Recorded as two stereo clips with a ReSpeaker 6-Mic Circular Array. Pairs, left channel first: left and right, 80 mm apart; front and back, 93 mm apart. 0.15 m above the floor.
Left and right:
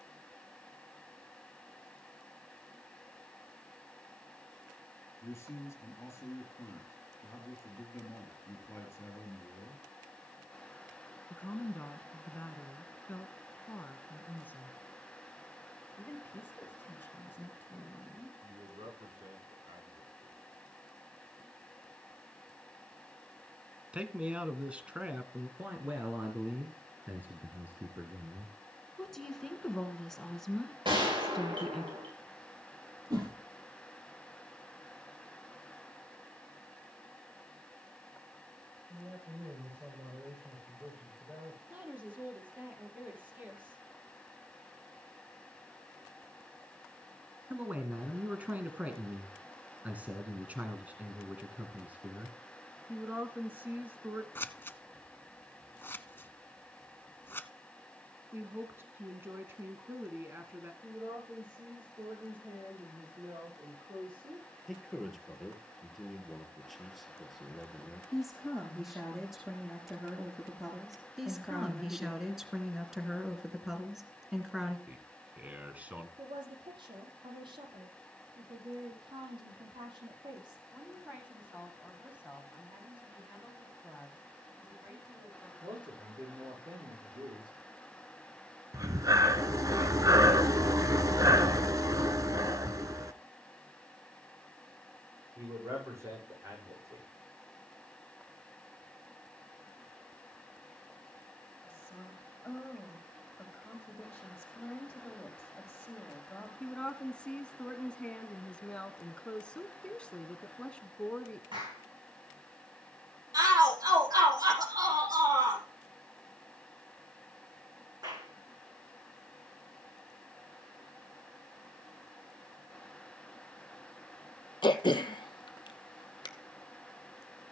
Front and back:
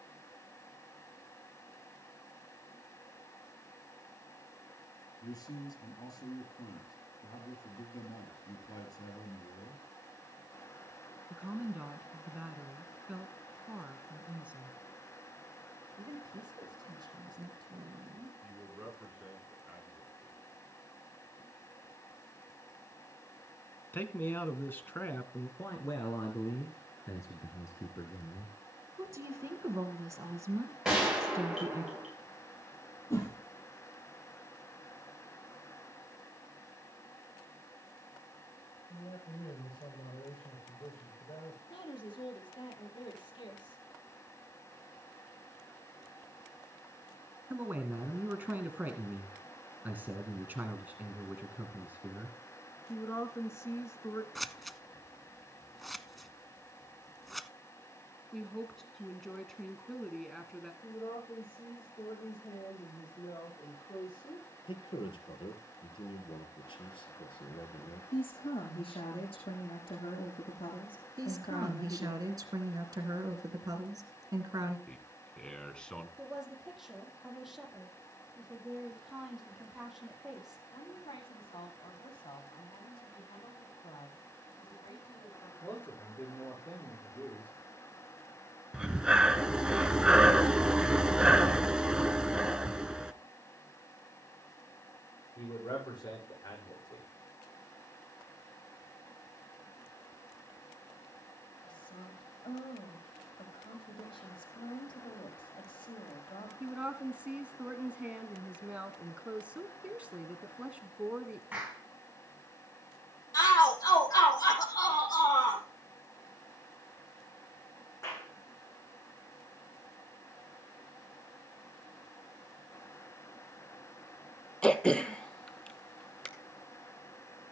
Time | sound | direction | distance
5.2 | a man speaking | 35° left | 3.5 m
11.3 | a woman speaking | 120° left | 1.4 m
16.0 | a woman speaking | 150° left | 3 m
18.4 | a man speaking | 105° right | 9 m
23.9 | a man speaking | 30° right | 1.1 m
25.6 | a man speaking | 35° right | 1.6 m
29.0 | a woman speaking | 170° left | 1.9 m
30.9 | a gunshot | 95° right | 7.5 m
33.1 | a whoosh | 55° right | 4 m
38.9 | a man speaking | 30° right | 7 m
41.7 | a woman speaking | 25° right | 4.5 m
47.5 | a man speaking | 135° right | 1.6 m
52.9 | a woman speaking | 35° right | 1.4 m
54.4 | scissors | 90° left | 0.7 m
58.3 | a woman speaking | 80° right | 1.1 m
60.8 | a woman speaking | 50° right | 5.5 m
64.7 | a man speaking | straight ahead | 2.5 m
68.1 | a woman speaking | 5° right | 5.5 m
71.2 | a woman speaking | 175° right | 2 m
74.9 | a man speaking | 60° right | 1.4 m
76.2 | a woman speaking | 95° right | 5 m
80.7 | a woman speaking | 20° right | 6.5 m
85.6 | a man speaking | 70° right | 6.5 m
88.7 | breathing | 105° right | 0.8 m
95.4 | a man speaking | 40° right | 7.5 m
101.6 | a woman speaking | 15° left | 5.5 m
106.6 | a woman speaking | 135° left | 1.1 m
111.5 | a clap | 105° right | 9.5 m
113.3 | a shout | 50° right | 5 m
118.0 | a clap | 60° right | 8.5 m
124.6 | throat clearing | 80° left | 0.9 m